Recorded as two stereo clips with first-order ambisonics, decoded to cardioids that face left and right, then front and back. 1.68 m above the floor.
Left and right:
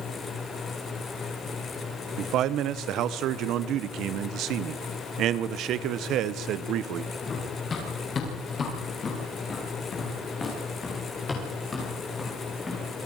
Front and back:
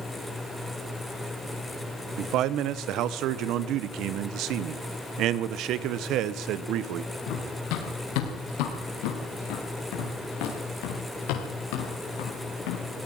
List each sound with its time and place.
2.2 s a man speaking: 135° right, 1.3 m
7.3 s running footsteps: 25° left, 10 m; by 12.8 s 10° left, 6.5 m